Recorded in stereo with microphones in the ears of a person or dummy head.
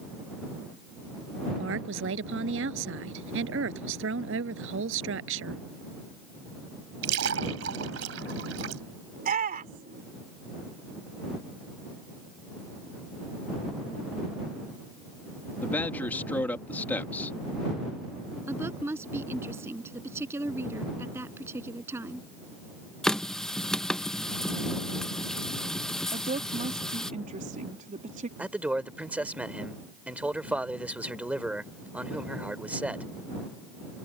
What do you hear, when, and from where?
1.6 s a woman speaking: 70° right (ahead or behind)
7.0 s a splash: 85° right
9.2 s a shout: 45° right (ahead or behind)
15.6 s a man speaking: 10° left (ahead or behind)
18.5 s a woman speaking: 15° right (ahead or behind)
23.0 s a running tap: 5° left (ahead or behind)
26.1 s a woman speaking: 40° right (ahead or behind)
28.4 s a man speaking: 5° right (ahead or behind)